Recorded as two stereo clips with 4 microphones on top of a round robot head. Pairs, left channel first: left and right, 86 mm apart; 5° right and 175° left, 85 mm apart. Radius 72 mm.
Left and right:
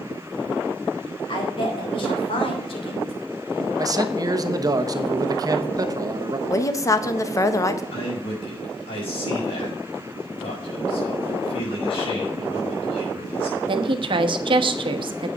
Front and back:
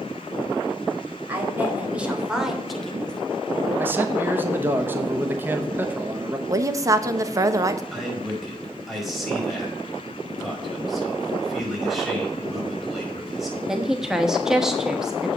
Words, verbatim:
I bet that we shall find chickens. I sent Mears and the dogs over with a can of petrol on the road. Will you have sat on the further out? I am wicked. I see that, thought to himself, feeling ashamed a moment later of his. Then he tries gestures and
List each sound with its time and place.
1.3 s a woman speaking: 110° left, 4 m; by 3.1 s 75° left, 2.5 m
3.8 s a man speaking: 120° right, 1.1 m
6.5 s a woman speaking: 135° left, 1.0 m
7.9 s a man speaking: 85° left, 5 m
13.7 s a woman speaking: 100° right, 1.1 m